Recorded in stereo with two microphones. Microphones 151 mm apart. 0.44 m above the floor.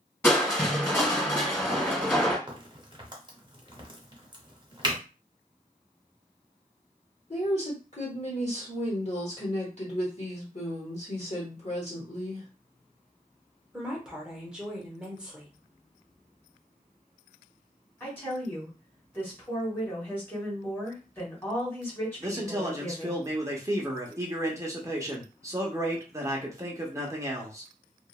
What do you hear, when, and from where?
0.2 s crushing: 10° left (ahead or behind), 1.5 m
2.5 s a crack: 30° right (ahead or behind), 0.9 m
7.3 s a woman speaking: 50° left (ahead or behind), 1.1 m
13.7 s a woman speaking: 5° right (ahead or behind), 1.0 m
18.0 s a woman speaking: 15° left (ahead or behind), 1.8 m
22.2 s a man speaking: 20° right (ahead or behind), 0.7 m